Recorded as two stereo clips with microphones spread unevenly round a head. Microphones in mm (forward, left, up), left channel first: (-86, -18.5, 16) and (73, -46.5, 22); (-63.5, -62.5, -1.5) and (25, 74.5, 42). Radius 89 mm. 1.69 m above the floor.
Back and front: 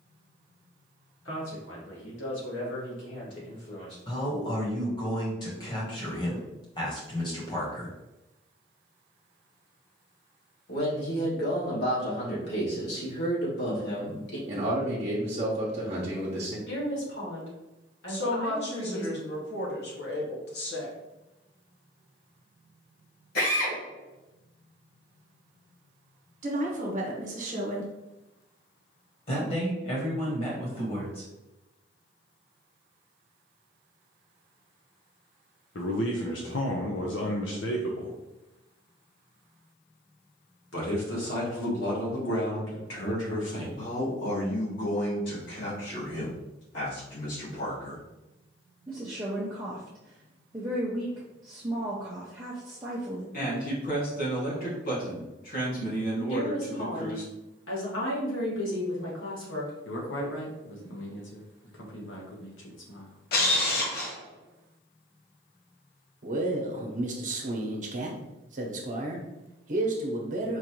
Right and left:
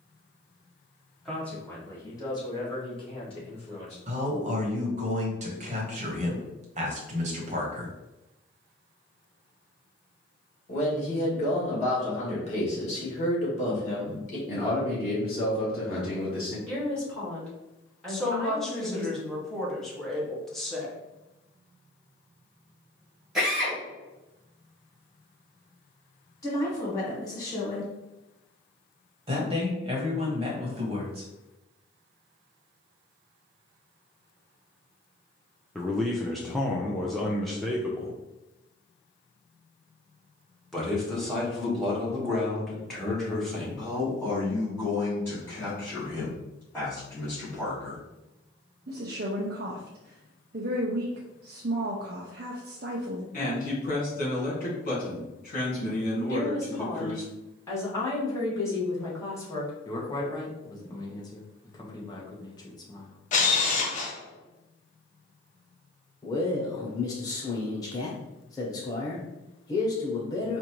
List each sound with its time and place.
1.2 s a man speaking: 145° left, 1.3 m; by 4.0 s 175° right, 2.5 m
4.1 s a man speaking: 100° left, 1.1 m
10.7 s a man speaking: 175° right, 2 m
14.5 s a man speaking: 50° right, 0.9 m
16.7 s a woman speaking: 155° left, 2 m
18.1 s a woman speaking: 140° left, 1.0 m
23.4 s a drill: 135° left, 1.7 m
26.4 s a woman speaking: 45° right, 1.2 m
29.3 s a man speaking: 120° left, 1.3 m
35.8 s a man speaking: 140° left, 0.5 m
40.7 s a man speaking: 150° left, 1.5 m
43.8 s a man speaking: 160° left, 1.7 m
48.9 s a woman speaking: 65° left, 0.5 m
53.3 s a man speaking: 160° right, 2 m
56.3 s a woman speaking: 160° left, 1.7 m
59.9 s a man speaking: 170° left, 1.2 m
63.3 s a camera shutter: 175° right, 1.0 m
66.2 s a man speaking: 50° right, 0.9 m